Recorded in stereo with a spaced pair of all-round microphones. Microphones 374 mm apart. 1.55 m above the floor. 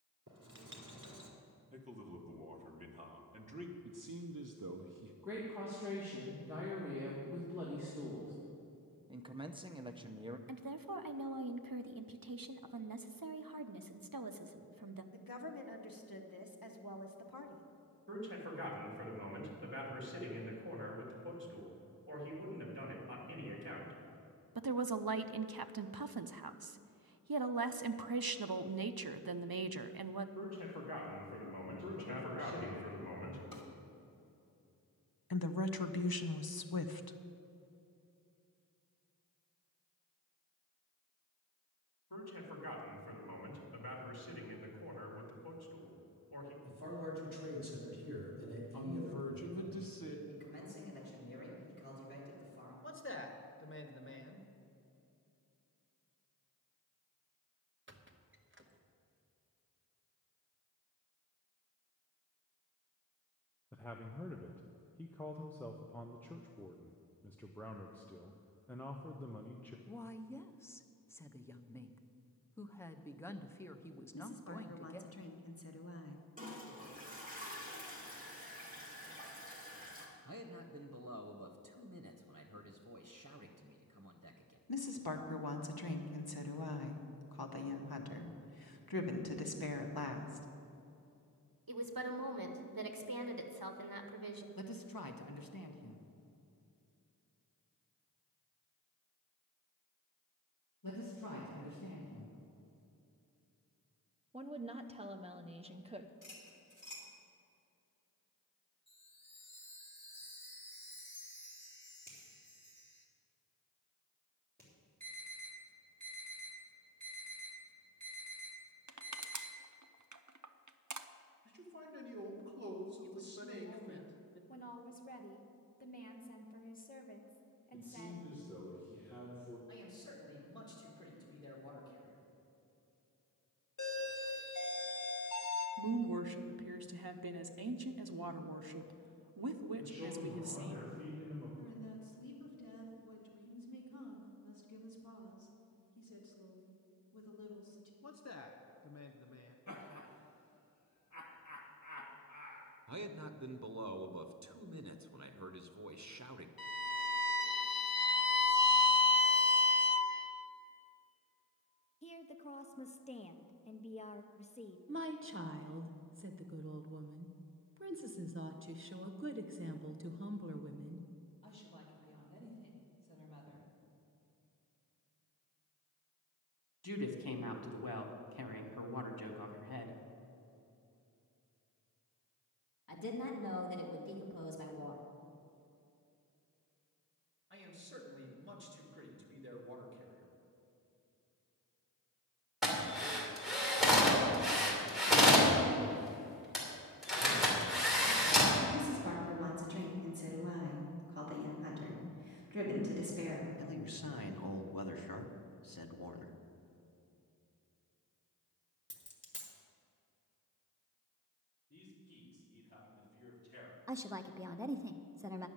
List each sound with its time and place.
0.3 s writing: 50° right (ahead or behind), 1.9 m
1.7 s a man speaking: 20° right (ahead or behind), 1.5 m
3.8 s a man speaking: 55° right (ahead or behind), 0.6 m
5.2 s a woman speaking: 5° right (ahead or behind), 2 m
9.1 s a man speaking: 15° right (ahead or behind), 0.5 m
10.5 s a woman speaking: 60° right (ahead or behind), 0.7 m
15.1 s a woman speaking: 65° left (ahead or behind), 1.2 m
18.1 s a man speaking: 30° right (ahead or behind), 3 m
24.6 s a woman speaking: 70° right (ahead or behind), 0.6 m
30.4 s a man speaking: 80° left, 1.3 m
31.8 s a man speaking: 25° right (ahead or behind), 4 m
33.5 s a drawer: 70° left (ahead or behind), 2 m
35.3 s a woman speaking: 70° left (ahead or behind), 0.7 m
42.1 s a man speaking: 75° left (ahead or behind), 2.5 m
46.6 s a man speaking: 35° right (ahead or behind), 4 m
48.7 s a woman speaking: 60° left (ahead or behind), 1.6 m
50.3 s a man speaking: 25° left (ahead or behind), 4.5 m
52.8 s a man speaking: 30° left (ahead or behind), 1.2 m
57.9 s a squeak: 30° right (ahead or behind), 0.8 m
63.7 s a man speaking: 5° left (ahead or behind), 0.6 m
69.9 s a woman speaking: 5° left (ahead or behind), 0.6 m
74.1 s a woman speaking: 40° left (ahead or behind), 0.9 m
76.4 s a toilet flushing: 20° right (ahead or behind), 2.5 m
80.2 s a man speaking: 50° right (ahead or behind), 0.9 m
84.7 s a woman speaking: 75° left (ahead or behind), 1.2 m
91.7 s a woman speaking: 65° right (ahead or behind), 1.0 m
94.5 s a man speaking: 60° left (ahead or behind), 1.0 m
100.8 s a man speaking: 60° left (ahead or behind), 1.9 m
104.3 s a woman speaking: 15° right (ahead or behind), 0.7 m
106.2 s cutlery clinking: 55° left (ahead or behind), 3 m
108.9 s a chime: 30° left (ahead or behind), 1.7 m
112.1 s a finger snap: 25° right (ahead or behind), 3.5 m
115.0 s an alarm: 20° right (ahead or behind), 4 m
118.9 s crushing: 50° right (ahead or behind), 0.5 m
121.5 s a man speaking: 30° right (ahead or behind), 1.8 m
123.0 s a woman speaking: 30° left (ahead or behind), 1.0 m
124.5 s a woman speaking: 20° left (ahead or behind), 1.2 m
127.7 s a man speaking: 5° left (ahead or behind), 2 m
129.7 s a man speaking: 10° left (ahead or behind), 4 m
133.8 s a doorbell: 50° left (ahead or behind), 1.6 m
135.8 s a woman speaking: 75° right (ahead or behind), 0.8 m
139.8 s a man speaking: 25° right (ahead or behind), 3 m
141.6 s a woman speaking: 50° left (ahead or behind), 2.5 m
148.0 s a man speaking: 45° left (ahead or behind), 0.7 m
149.7 s laughter: 55° left (ahead or behind), 1.3 m
152.9 s a man speaking: 50° right (ahead or behind), 0.7 m
156.6 s a violin: 65° left (ahead or behind), 1.6 m
162.0 s a woman speaking: 20° left (ahead or behind), 0.7 m
164.9 s a woman speaking: 35° right (ahead or behind), 0.8 m
171.4 s a woman speaking: 15° left (ahead or behind), 3 m
176.8 s a woman speaking: 70° left (ahead or behind), 1.3 m
182.9 s a woman speaking: 60° left (ahead or behind), 2.5 m
187.5 s a man speaking: 30° right (ahead or behind), 2 m
192.6 s a drill: centre (ahead or behind), 3 m
198.7 s a woman speaking: 30° right (ahead or behind), 2 m
203.6 s a man speaking: 60° left (ahead or behind), 1.0 m
208.9 s a dropped coin: 30° left (ahead or behind), 1.4 m
211.7 s a man speaking: 25° left (ahead or behind), 4.5 m
213.9 s a woman speaking: 10° right (ahead or behind), 0.5 m